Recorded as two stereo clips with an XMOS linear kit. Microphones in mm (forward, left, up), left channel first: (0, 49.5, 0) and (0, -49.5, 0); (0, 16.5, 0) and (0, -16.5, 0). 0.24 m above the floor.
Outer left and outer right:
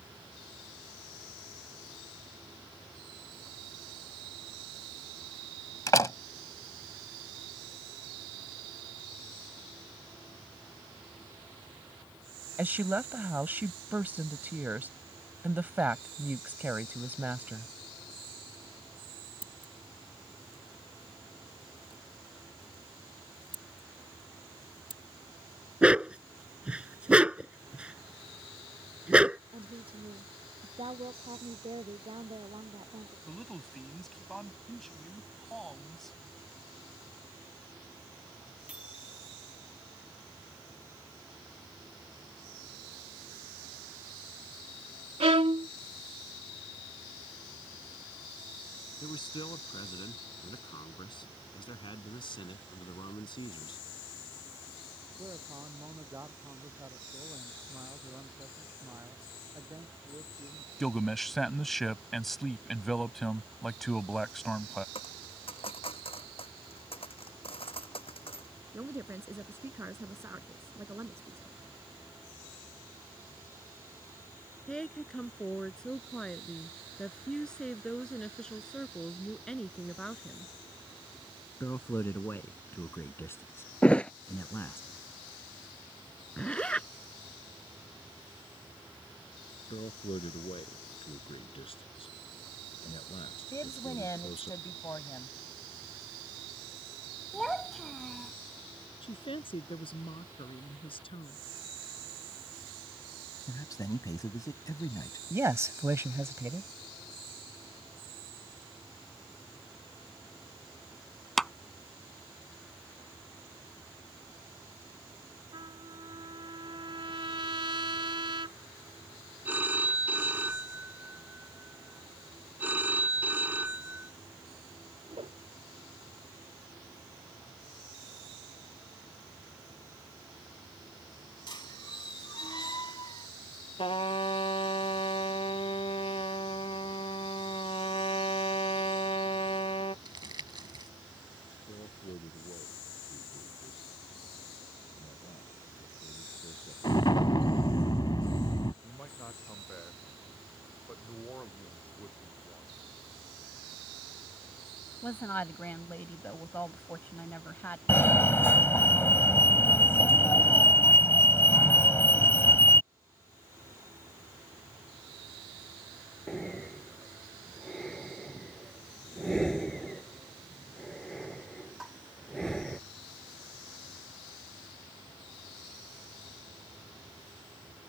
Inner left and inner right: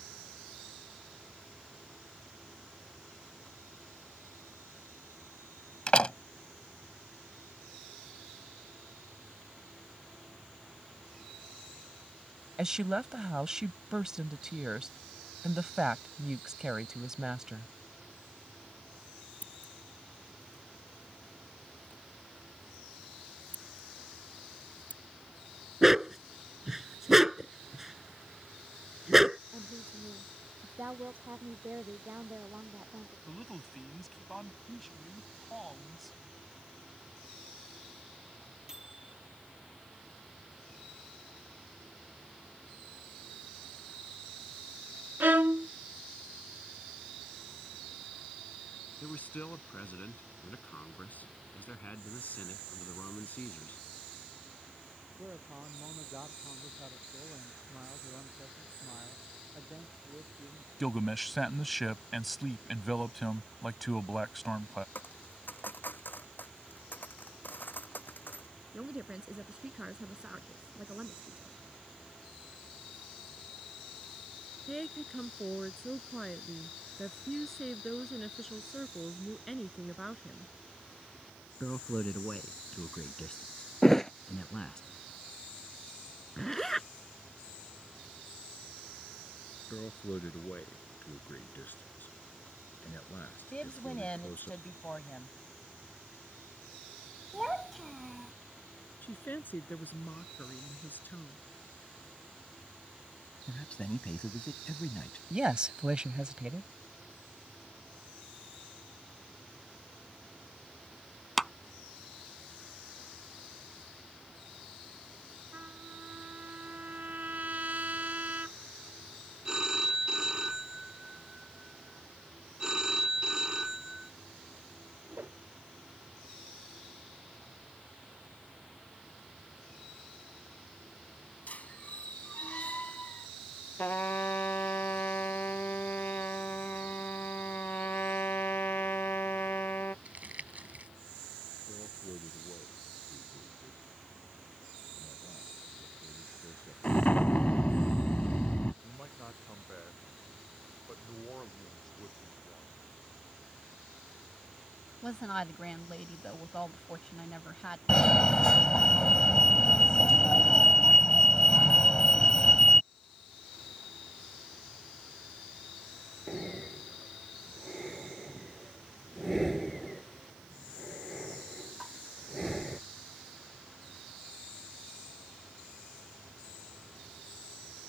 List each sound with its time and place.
5.9 s a door slam: 35° left (ahead or behind)
12.6 s a woman speaking: 20° right (ahead or behind)
19.4 s scissors: 60° left (ahead or behind)
25.8 s a dog barking: 10° right (ahead or behind)
29.5 s a woman speaking: 65° right (ahead or behind)
33.3 s a man speaking: 5° left (ahead or behind)
38.7 s a microwave: 15° right (ahead or behind)
45.2 s a violin: 85° right
49.0 s a man speaking: 55° left (ahead or behind)
55.2 s a man speaking: 25° right (ahead or behind)
60.8 s a man speaking: centre (ahead or behind)
65.0 s a dropped coin: 70° left (ahead or behind)
68.7 s a woman speaking: 25° right (ahead or behind)
74.7 s a woman speaking: 5° left (ahead or behind)
81.6 s a man speaking: 25° left (ahead or behind)
83.8 s a thud: 10° left (ahead or behind)
86.4 s a zipper: 10° left (ahead or behind)
89.7 s a man speaking: 70° left (ahead or behind)
93.5 s a woman speaking: 35° left (ahead or behind)
97.3 s a child speaking: 5° left (ahead or behind)
99.0 s a woman speaking: 65° left (ahead or behind)
103.5 s a man speaking: 35° left (ahead or behind)
105.3 s a man speaking: 30° right (ahead or behind)
111.4 s a clap: 5° left (ahead or behind)
115.5 s a trumpet: 55° right (ahead or behind)
119.5 s a phone ringing: 20° right (ahead or behind)
125.1 s a whoosh: 90° right
131.5 s a squeak: 50° left (ahead or behind)
133.8 s a trumpet: 65° left (ahead or behind)
140.1 s crumpling: 50° right (ahead or behind)
141.7 s a man speaking: 80° left
146.8 s an explosion: 50° left (ahead or behind)
148.8 s a man speaking: 15° left (ahead or behind)
155.0 s a woman speaking: 20° left (ahead or behind)
157.9 s a fire alarm: 20° left (ahead or behind)
166.3 s breathing: 5° left (ahead or behind)
171.8 s tapping: 5° right (ahead or behind)